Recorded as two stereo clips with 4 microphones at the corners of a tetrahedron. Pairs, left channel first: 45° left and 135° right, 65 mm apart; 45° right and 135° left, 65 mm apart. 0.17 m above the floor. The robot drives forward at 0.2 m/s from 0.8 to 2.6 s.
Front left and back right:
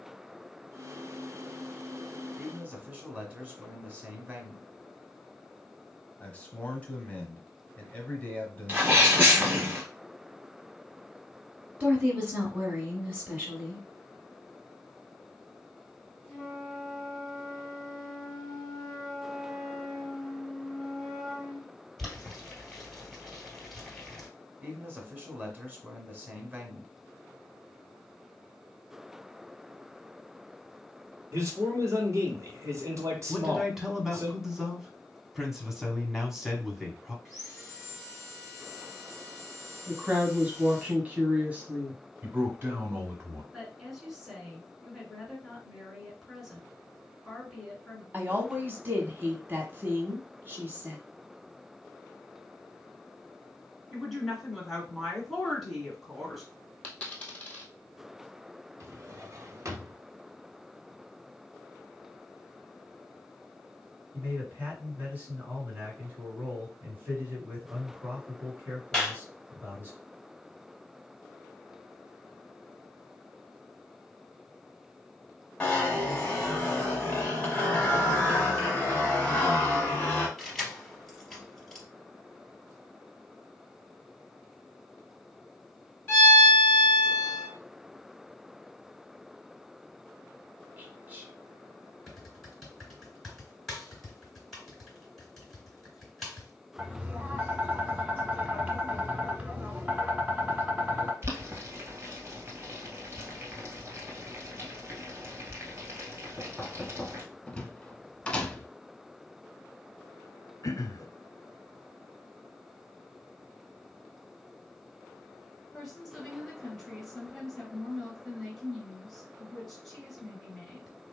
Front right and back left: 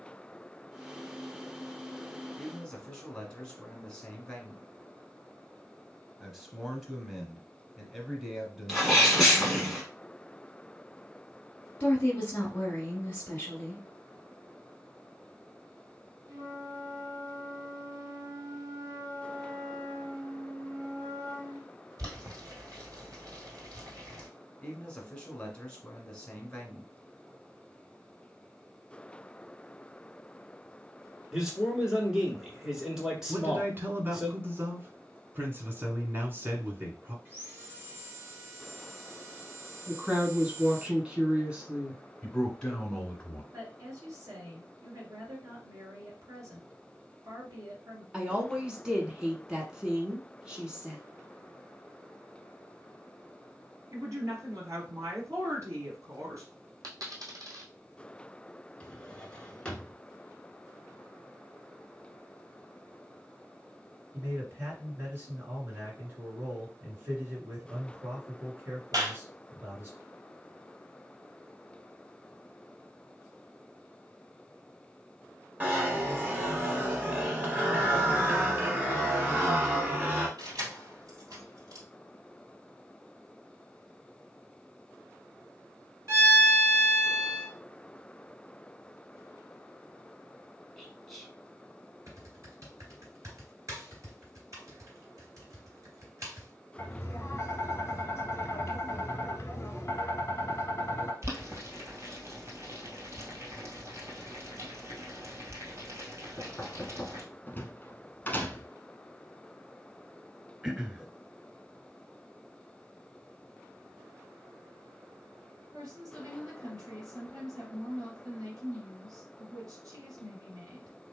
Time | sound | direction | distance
2.4 | a man speaking | 105° right | 1.3 m
6.2 | a man speaking | 50° left | 1.1 m
8.7 | a sneeze | 135° right | 1.0 m
11.8 | a woman speaking | 95° right | 1.3 m
16.3 | a flute | 130° left | 1.9 m
22.0 | boiling | 130° left | 2.5 m
24.6 | a man speaking | 105° right | 1.3 m
31.3 | a man speaking | 145° right | 1.6 m
33.3 | a man speaking | 140° left | 1.3 m
37.2 | sawing | 135° left | 1.7 m
39.9 | a woman speaking | 175° right | 1.2 m
42.2 | a man speaking | 115° right | 1.6 m
43.5 | a woman speaking | 140° left | 2.5 m
48.1 | a woman speaking | 160° right | 1.3 m
53.9 | a woman speaking | 135° left | 2.5 m
56.8 | a dropped coin | 115° left | 1.6 m
58.8 | a drawer | 115° right | 0.9 m
64.1 | a man speaking | 175° left | 2 m
68.9 | a clap | 130° left | 2.5 m
75.6 | a zipper | 100° left | 1.4 m
80.4 | keys jangling | 130° left | 2.5 m
86.1 | a violin | 100° left | 2 m
90.8 | whispering | 125° right | 1.2 m
92.1 | typing on a keyboard | 130° left | 2.5 m
96.8 | tapping | 80° right | 1.3 m
101.2 | boiling | 175° left | 1.7 m
106.4 | knocking | 15° right | 0.9 m
110.6 | throat clearing | 55° left | 0.6 m
115.7 | a woman speaking | 125° left | 2.5 m